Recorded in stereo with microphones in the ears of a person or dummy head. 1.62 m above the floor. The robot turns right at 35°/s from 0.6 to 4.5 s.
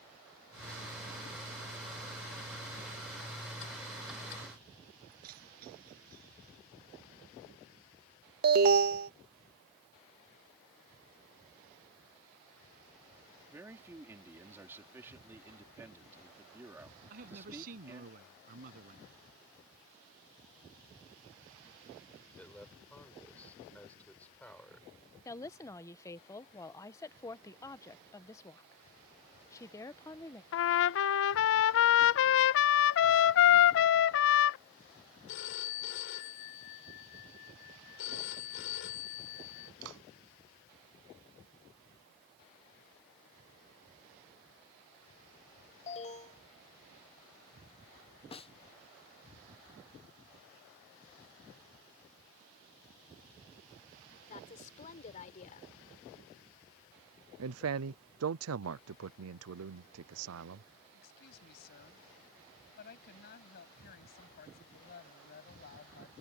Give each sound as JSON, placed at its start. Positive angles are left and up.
{"t": 5.1, "sound": "keys jangling", "side_deg": -50}
{"t": 8.4, "sound": "an alarm", "side_deg": -50}
{"t": 13.5, "sound": "a man speaking", "side_deg": -15}
{"t": 17.1, "sound": "a man speaking", "side_deg": -50}
{"t": 22.4, "sound": "a man speaking", "side_deg": 10}
{"t": 25.2, "sound": "a woman speaking", "side_deg": 20}
{"t": 30.5, "sound": "a trumpet", "side_deg": 70}
{"t": 35.3, "sound": "a phone ringing", "side_deg": 65}
{"t": 39.8, "sound": "a clap", "side_deg": -85}
{"t": 45.9, "sound": "an alarm", "side_deg": 40}
{"t": 48.3, "sound": "a snare drum", "side_deg": 30}
{"t": 54.2, "sound": "a woman speaking", "side_deg": 45}
{"t": 57.4, "sound": "a man speaking", "side_deg": -80}
{"t": 60.9, "sound": "a woman speaking", "side_deg": 60}